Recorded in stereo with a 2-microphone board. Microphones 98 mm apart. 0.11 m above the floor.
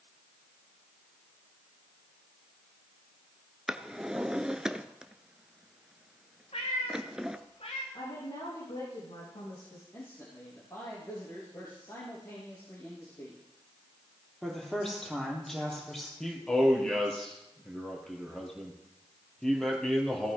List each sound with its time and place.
3.7 s a drawer: 5° right (ahead or behind), 0.5 m
6.5 s a cat meowing: 85° left, 2.5 m
7.9 s a woman speaking: 75° left (ahead or behind), 5 m
9.9 s a man speaking: 35° left (ahead or behind), 4.5 m
14.4 s a woman speaking: 5° left (ahead or behind), 3.5 m
16.2 s a man speaking: 5° left (ahead or behind), 3 m